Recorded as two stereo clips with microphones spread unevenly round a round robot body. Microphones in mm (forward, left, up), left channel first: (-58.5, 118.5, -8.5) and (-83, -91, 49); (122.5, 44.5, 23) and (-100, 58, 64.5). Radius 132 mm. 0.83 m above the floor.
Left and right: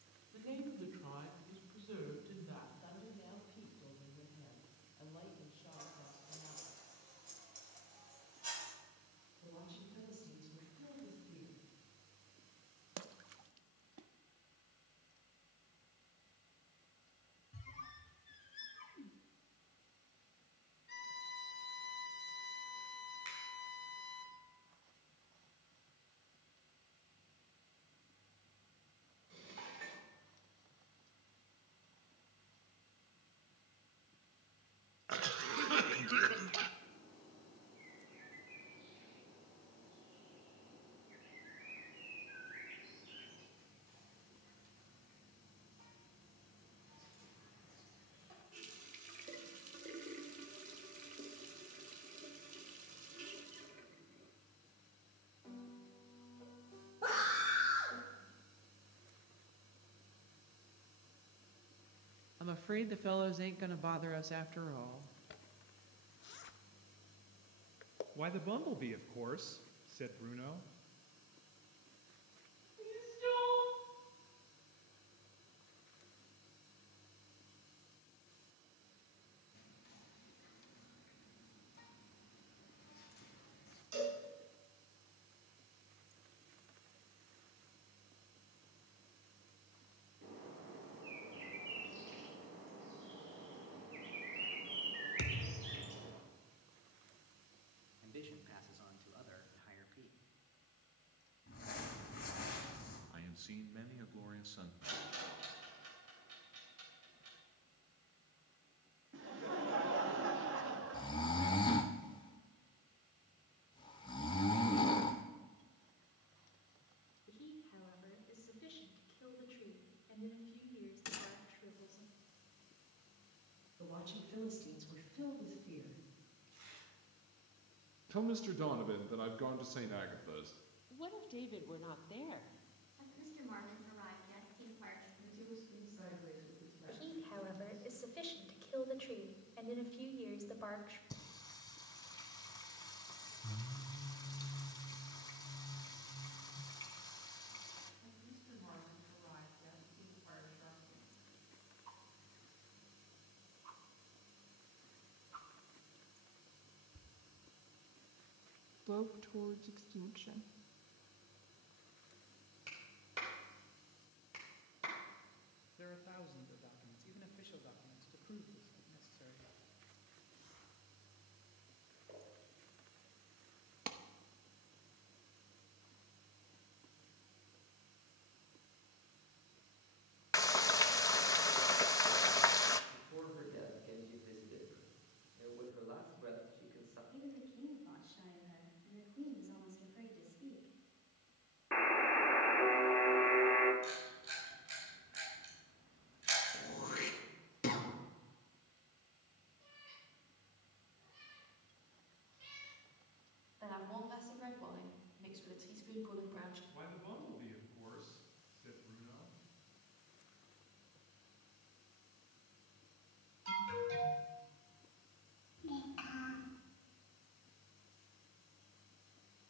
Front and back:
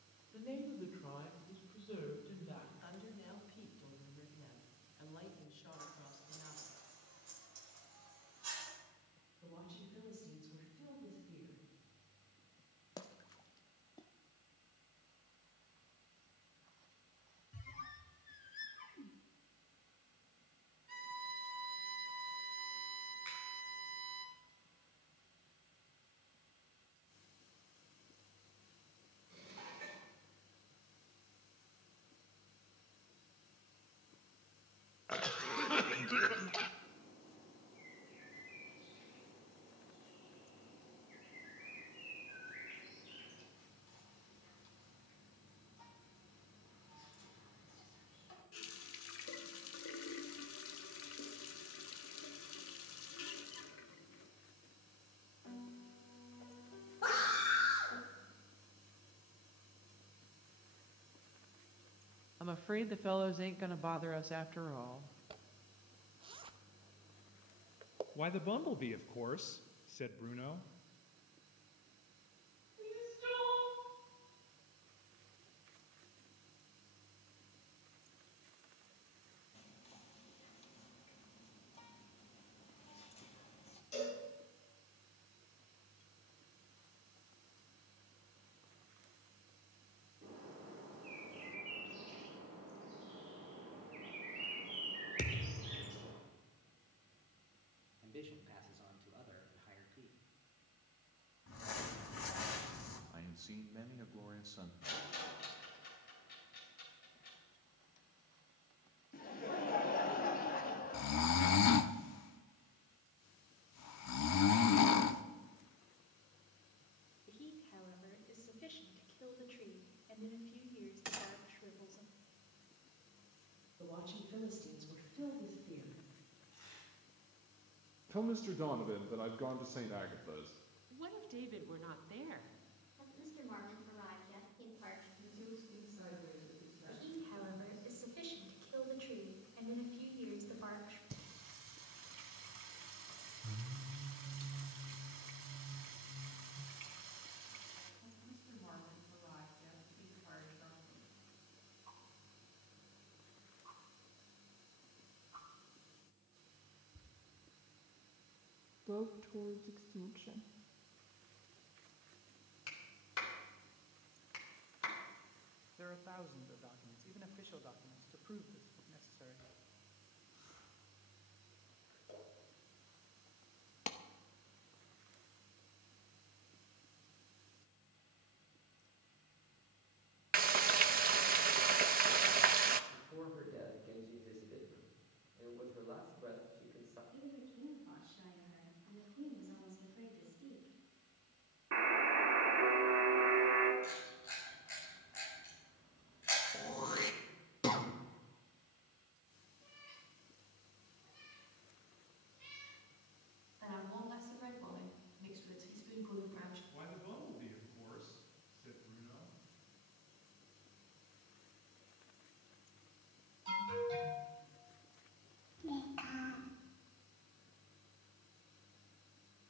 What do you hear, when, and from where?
0.3 s a woman speaking: 90° right, 2.5 m; by 2.7 s 65° right, 3.5 m
2.8 s a woman speaking: 15° left, 3 m
5.7 s scissors: 150° right, 4.5 m
9.4 s a woman speaking: 95° right, 5.5 m
13.0 s a splash: 80° right, 0.6 m
17.5 s a squeak: 30° left, 0.7 m
20.9 s a violin: 125° left, 2.0 m
23.2 s a finger snap: 100° right, 6 m
29.3 s dishes clattering: 130° right, 2 m
35.1 s a cough: 75° right, 0.7 m
36.8 s a bird: 60° right, 7 m
43.6 s whispering: 35° right, 3 m
48.5 s a running tap: 30° right, 0.8 m
55.4 s a piano: straight ahead, 3 m
57.0 s a scream: 30° right, 3.5 m
62.4 s a woman speaking: 85° right, 0.6 m
65.3 s a zipper: 105° left, 0.6 m
68.2 s a man speaking: 35° right, 0.5 m
72.8 s crying: 110° right, 7.5 m
79.5 s whispering: 50° left, 1.7 m
83.9 s a cowbell: 70° right, 5.5 m
90.2 s a bird: 120° right, 4.5 m
95.2 s a thud: 55° left, 0.9 m
98.0 s a man speaking: 115° right, 1.8 m
101.5 s crumpling: 25° left, 2.5 m
103.1 s a man speaking: 100° right, 1.2 m
104.8 s a rattle: 55° right, 3.5 m
109.1 s laughter: 50° right, 1.2 m
110.9 s snoring: 5° left, 0.6 m
117.3 s a woman speaking: 50° left, 2.5 m
121.0 s a gunshot: 90° left, 2 m
123.8 s a woman speaking: 110° right, 5 m
126.5 s tearing paper: 80° right, 3.5 m
128.1 s a man speaking: 95° right, 0.9 m
130.9 s a woman speaking: 145° left, 1.4 m
133.0 s a woman speaking: 75° right, 4 m
135.2 s a woman speaking: 115° right, 8 m
136.9 s a woman speaking: 170° left, 3.5 m
141.1 s singing: 165° left, 1.4 m
148.0 s a woman speaking: 80° right, 6.5 m
151.9 s a whoosh: 110° right, 1.5 m
158.9 s a woman speaking: 100° right, 0.6 m
162.7 s a clap: 25° right, 3.5 m
165.8 s a man speaking: 90° left, 1.5 m
169.4 s a zipper: 45° right, 6.5 m
173.9 s a clap: 40° right, 0.8 m
180.3 s frying: 130° left, 0.8 m
182.9 s a man speaking: 100° right, 4 m
187.1 s a woman speaking: 140° right, 6.5 m
191.7 s a buzzer: 165° left, 2.5 m
193.8 s a camera shutter: 85° right, 4.5 m
196.5 s throat clearing: 55° left, 1.7 m
199.6 s a cat meowing: 90° right, 7 m
203.6 s a woman speaking: 165° right, 7 m
206.7 s a man speaking: 65° right, 4.5 m
213.4 s an alarm: 110° right, 6.5 m
215.6 s a child speaking: 75° left, 1.6 m